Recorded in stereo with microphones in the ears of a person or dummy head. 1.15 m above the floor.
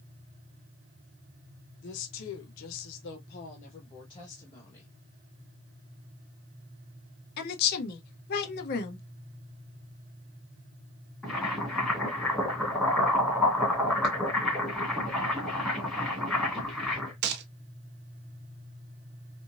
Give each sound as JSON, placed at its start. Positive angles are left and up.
{"t": 1.8, "sound": "a woman speaking", "side_deg": 60, "distance_m": 0.8}
{"t": 7.4, "sound": "a woman speaking", "side_deg": 55, "distance_m": 1.0}
{"t": 11.2, "sound": "boiling", "side_deg": 5, "distance_m": 1.8}
{"t": 17.2, "sound": "a gunshot", "side_deg": -60, "distance_m": 0.5}